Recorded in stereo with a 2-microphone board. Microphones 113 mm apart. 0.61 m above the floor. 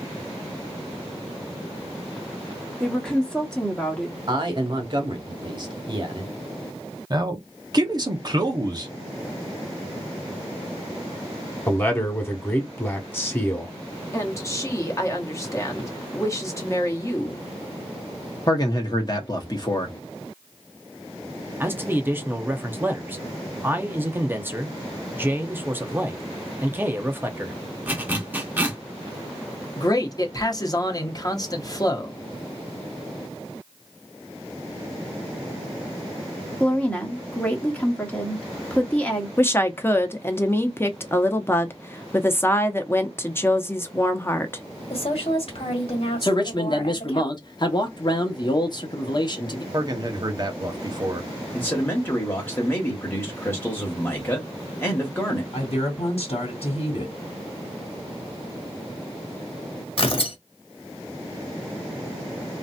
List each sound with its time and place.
2.8 s a woman speaking: 5° left (ahead or behind), 1.2 m
4.3 s a man speaking: 40° right (ahead or behind), 1.1 m
7.1 s a man speaking: 40° right (ahead or behind), 0.8 m
11.7 s a man speaking: 20° left (ahead or behind), 1.2 m
14.1 s a woman speaking: 25° left (ahead or behind), 1.1 m
18.5 s a man speaking: 35° left (ahead or behind), 0.9 m
21.6 s a man speaking: 20° right (ahead or behind), 0.6 m
27.9 s a zipper: 15° right (ahead or behind), 0.8 m
29.8 s a man speaking: 35° left (ahead or behind), 0.8 m
36.6 s a woman speaking: 10° left (ahead or behind), 1.1 m
39.4 s a woman speaking: 20° left (ahead or behind), 0.6 m
44.9 s a woman speaking: 55° left (ahead or behind), 1.7 m
46.2 s a man speaking: 40° left (ahead or behind), 1.0 m
49.7 s a man speaking: 40° right (ahead or behind), 0.9 m
51.5 s a man speaking: 20° left (ahead or behind), 0.9 m
55.5 s a woman speaking: 55° left (ahead or behind), 1.8 m
60.0 s tearing paper: 50° left (ahead or behind), 1.1 m